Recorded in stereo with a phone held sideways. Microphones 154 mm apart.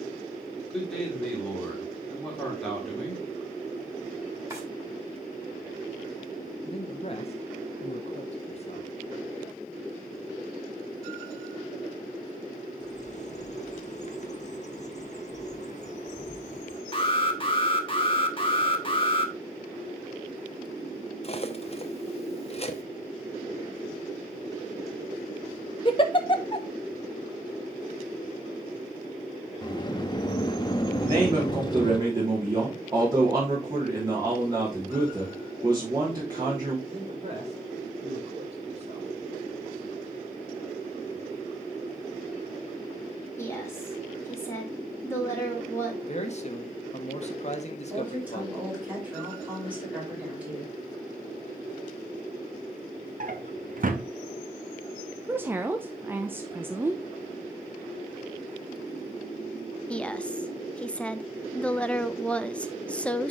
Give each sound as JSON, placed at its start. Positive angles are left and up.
{"t": 0.7, "sound": "a man speaking", "side_deg": 0, "distance_m": 2.5}
{"t": 4.5, "sound": "a drawer", "side_deg": -20, "distance_m": 3.0}
{"t": 6.7, "sound": "a man speaking", "side_deg": 40, "distance_m": 0.9}
{"t": 12.8, "sound": "a bird", "side_deg": 50, "distance_m": 0.9}
{"t": 16.9, "sound": "an alarm", "side_deg": 35, "distance_m": 1.3}
{"t": 21.2, "sound": "cutlery clinking", "side_deg": 40, "distance_m": 0.7}
{"t": 25.9, "sound": "a giggle", "side_deg": 35, "distance_m": 0.9}
{"t": 29.6, "sound": "a sliding door", "side_deg": 30, "distance_m": 0.7}
{"t": 31.0, "sound": "a man speaking", "side_deg": -25, "distance_m": 3.0}
{"t": 36.9, "sound": "a man speaking", "side_deg": -40, "distance_m": 3.5}
{"t": 43.4, "sound": "a woman speaking", "side_deg": 15, "distance_m": 3.5}
{"t": 46.0, "sound": "a man speaking", "side_deg": 45, "distance_m": 1.0}
{"t": 47.9, "sound": "a woman speaking", "side_deg": -10, "distance_m": 4.5}
{"t": 53.2, "sound": "a drawer", "side_deg": -60, "distance_m": 0.9}
{"t": 55.3, "sound": "a woman speaking", "side_deg": -15, "distance_m": 0.6}
{"t": 59.9, "sound": "a woman speaking", "side_deg": 10, "distance_m": 0.6}